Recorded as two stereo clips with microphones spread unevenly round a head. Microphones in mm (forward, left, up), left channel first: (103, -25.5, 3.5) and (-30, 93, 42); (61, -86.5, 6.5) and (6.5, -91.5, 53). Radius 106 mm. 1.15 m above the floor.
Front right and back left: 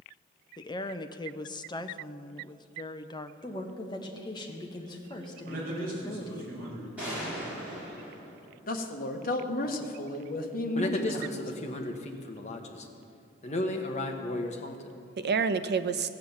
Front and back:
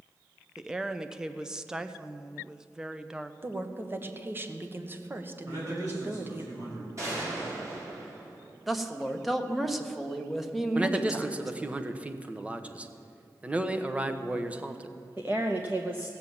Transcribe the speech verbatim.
The air in the cave was stifling and it was very dark. The work of vegetation begins first in the invisibility. Thus the Lord dealt mercifully with me. When at the distance of a few hundred feet from the lodges, the newly arrived warriors halted. The air in the cave was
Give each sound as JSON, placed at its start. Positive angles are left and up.
{"t": 0.6, "sound": "a woman speaking", "azimuth_deg": -25, "distance_m": 0.6}
{"t": 3.4, "sound": "a woman speaking", "azimuth_deg": -100, "distance_m": 1.4}
{"t": 5.5, "sound": "a man speaking", "azimuth_deg": -170, "distance_m": 5.0}
{"t": 7.0, "sound": "a gunshot", "azimuth_deg": -135, "distance_m": 4.0}
{"t": 8.7, "sound": "a man speaking", "azimuth_deg": -60, "distance_m": 1.3}
{"t": 10.8, "sound": "a man speaking", "azimuth_deg": -90, "distance_m": 1.2}
{"t": 15.2, "sound": "a woman speaking", "azimuth_deg": 110, "distance_m": 0.7}